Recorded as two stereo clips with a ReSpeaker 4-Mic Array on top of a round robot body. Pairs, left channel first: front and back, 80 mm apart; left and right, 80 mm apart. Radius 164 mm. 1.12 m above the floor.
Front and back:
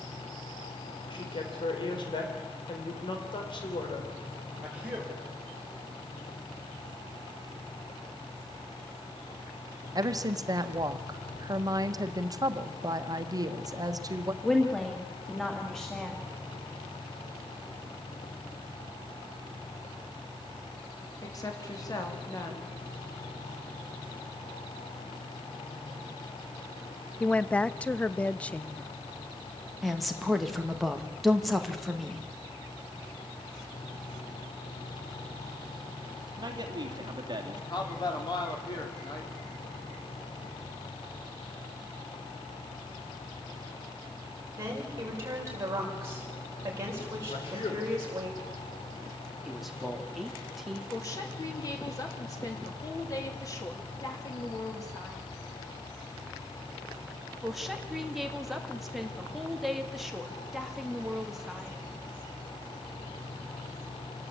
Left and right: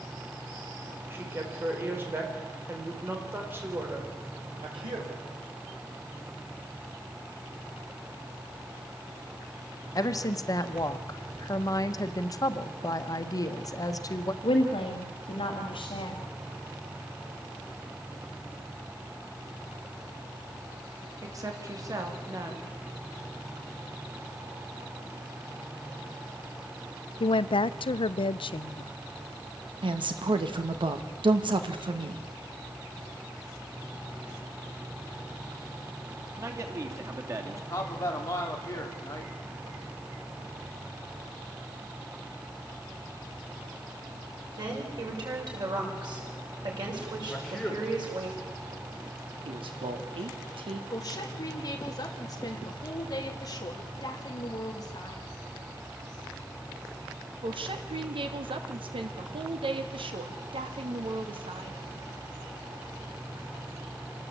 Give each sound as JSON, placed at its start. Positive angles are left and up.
{"t": 1.1, "sound": "a woman speaking", "azimuth_deg": -25, "distance_m": 4.0}
{"t": 4.6, "sound": "a man speaking", "azimuth_deg": -105, "distance_m": 6.0}
{"t": 9.9, "sound": "a woman speaking", "azimuth_deg": 135, "distance_m": 1.3}
{"t": 14.4, "sound": "a woman speaking", "azimuth_deg": 85, "distance_m": 2.0}
{"t": 21.2, "sound": "a woman speaking", "azimuth_deg": -45, "distance_m": 3.0}
{"t": 27.2, "sound": "a woman speaking", "azimuth_deg": 75, "distance_m": 0.5}
{"t": 29.8, "sound": "a woman speaking", "azimuth_deg": -90, "distance_m": 2.0}
{"t": 36.4, "sound": "a man speaking", "azimuth_deg": -145, "distance_m": 3.0}
{"t": 37.7, "sound": "a man speaking", "azimuth_deg": 35, "distance_m": 3.5}
{"t": 44.6, "sound": "a woman speaking", "azimuth_deg": -120, "distance_m": 6.0}
{"t": 47.3, "sound": "a man speaking", "azimuth_deg": 5, "distance_m": 4.0}
{"t": 49.5, "sound": "a man speaking", "azimuth_deg": -90, "distance_m": 2.5}
{"t": 50.9, "sound": "a woman speaking", "azimuth_deg": 50, "distance_m": 3.0}
{"t": 57.4, "sound": "a woman speaking", "azimuth_deg": -90, "distance_m": 2.0}